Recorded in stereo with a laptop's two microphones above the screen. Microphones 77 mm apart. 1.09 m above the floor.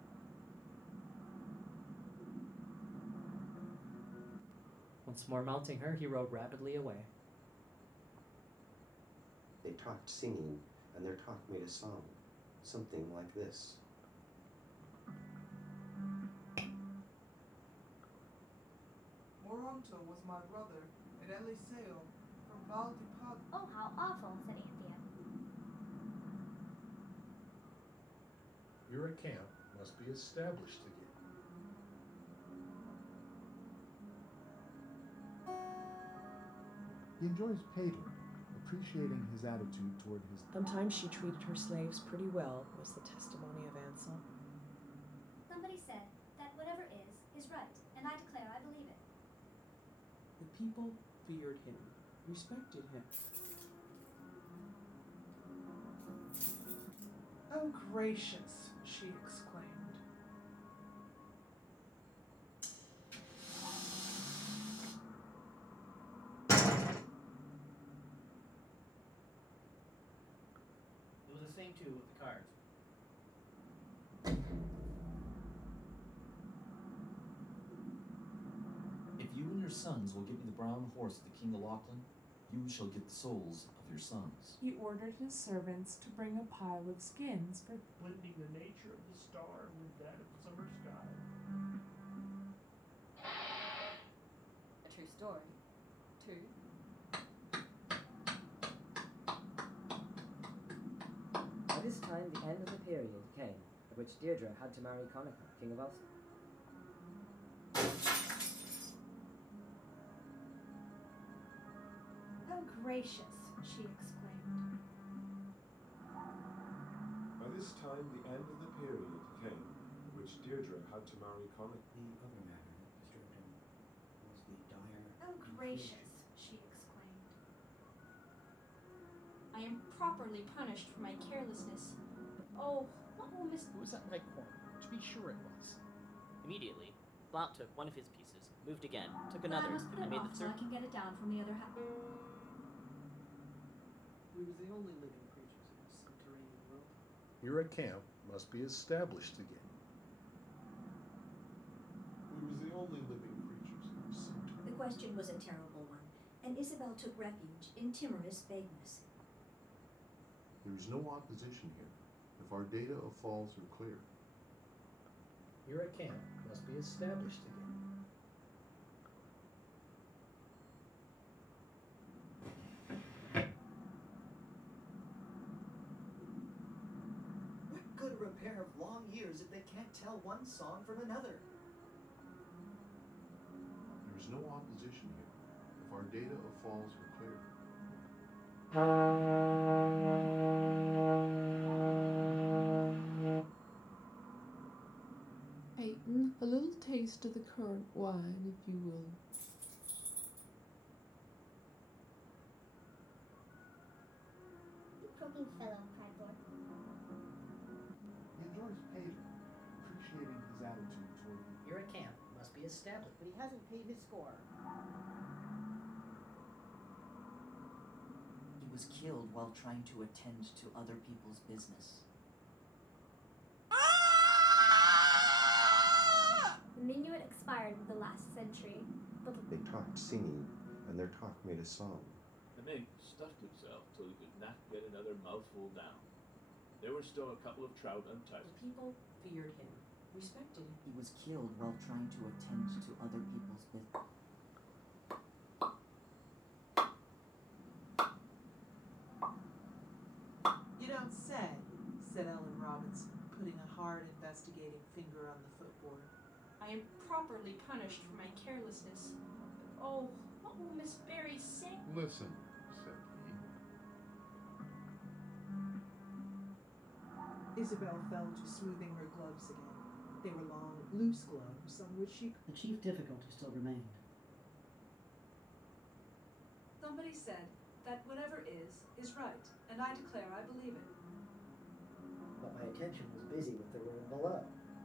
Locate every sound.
5.1 s a man speaking: 25° right (ahead or behind), 0.6 m
9.6 s a man speaking: 60° right (ahead or behind), 1.2 m
16.6 s tapping: 35° right (ahead or behind), 0.8 m
19.4 s a woman speaking: 15° right (ahead or behind), 2.0 m
23.5 s a woman speaking: 45° left (ahead or behind), 0.9 m
28.9 s a man speaking: 75° left (ahead or behind), 1.4 m
35.5 s a guitar: 20° left (ahead or behind), 2.5 m
37.2 s a man speaking: 70° left (ahead or behind), 0.5 m
40.5 s a woman speaking: 20° right (ahead or behind), 0.6 m
45.5 s a woman speaking: 55° left (ahead or behind), 2 m
50.4 s a woman speaking: 65° left (ahead or behind), 0.9 m
53.1 s keys jangling: 20° left (ahead or behind), 0.8 m
57.5 s a woman speaking: 75° left (ahead or behind), 1.8 m
62.6 s breathing: 25° left (ahead or behind), 2 m
66.5 s a door slam: 40° left (ahead or behind), 2.0 m
71.3 s a man speaking: 50° left (ahead or behind), 1.5 m
74.2 s an explosion: 60° right (ahead or behind), 1.0 m
79.2 s a man speaking: 55° left (ahead or behind), 1.4 m
84.6 s a woman speaking: 35° right (ahead or behind), 0.9 m
88.0 s a man speaking: 20° right (ahead or behind), 1.8 m
93.2 s dishes clattering: 30° left (ahead or behind), 2 m
94.8 s a woman speaking: 60° right (ahead or behind), 0.9 m
97.1 s a clap: 10° right (ahead or behind), 1.8 m
101.7 s a man speaking: 35° right (ahead or behind), 0.5 m
107.7 s breaking glass: 50° left (ahead or behind), 3 m
112.5 s a woman speaking: 60° left (ahead or behind), 2.5 m
117.4 s a man speaking: 75° left (ahead or behind), 1.8 m
121.9 s a man speaking: 20° left (ahead or behind), 1.9 m
125.2 s a woman speaking: 55° left (ahead or behind), 3 m
129.5 s a woman speaking: 70° left (ahead or behind), 2.5 m
133.7 s a man speaking: 20° left (ahead or behind), 0.5 m
136.4 s a man speaking: centre (ahead or behind), 0.7 m
139.5 s a woman speaking: 70° left (ahead or behind), 2.5 m
141.8 s a piano: 45° left (ahead or behind), 2.5 m
144.3 s a man speaking: 35° left (ahead or behind), 2.5 m
147.4 s a man speaking: 45° left (ahead or behind), 0.6 m
152.3 s a man speaking: 50° left (ahead or behind), 3 m
154.7 s a woman speaking: 10° left (ahead or behind), 2.5 m
160.6 s a man speaking: 45° right (ahead or behind), 1.0 m
165.7 s a man speaking: 45° left (ahead or behind), 1.4 m
172.4 s a drawer: 20° left (ahead or behind), 1.3 m
177.7 s a man speaking: 45° left (ahead or behind), 3 m
184.0 s a man speaking: 15° right (ahead or behind), 1.6 m
188.7 s a trumpet: 15° left (ahead or behind), 0.8 m
195.8 s a woman speaking: 50° left (ahead or behind), 0.7 m
199.3 s keys jangling: 40° left (ahead or behind), 2 m
205.0 s a woman speaking: 70° right (ahead or behind), 0.9 m
208.4 s a man speaking: 60° left (ahead or behind), 1.4 m
211.6 s a man speaking: 10° left (ahead or behind), 1.7 m
213.2 s a man speaking: 30° right (ahead or behind), 0.6 m
218.6 s a man speaking: 70° left (ahead or behind), 1.4 m
223.7 s a scream: 60° right (ahead or behind), 0.7 m
226.8 s a woman speaking: 30° left (ahead or behind), 0.9 m
229.5 s a man speaking: 40° right (ahead or behind), 0.6 m
232.6 s a man speaking: 70° left (ahead or behind), 1.1 m
238.4 s a woman speaking: 55° left (ahead or behind), 2.5 m
240.8 s a man speaking: 50° right (ahead or behind), 0.5 m
243.9 s a pop: centre (ahead or behind), 1.1 m
250.8 s a woman speaking: 35° left (ahead or behind), 2 m
256.6 s a woman speaking: 10° right (ahead or behind), 1.9 m
261.9 s a man speaking: 20° right (ahead or behind), 0.8 m
267.6 s a woman speaking: 65° left (ahead or behind), 1.0 m
272.5 s a man speaking: 20° right (ahead or behind), 2.0 m
276.8 s a woman speaking: 5° left (ahead or behind), 3 m
282.4 s a man speaking: 45° left (ahead or behind), 2 m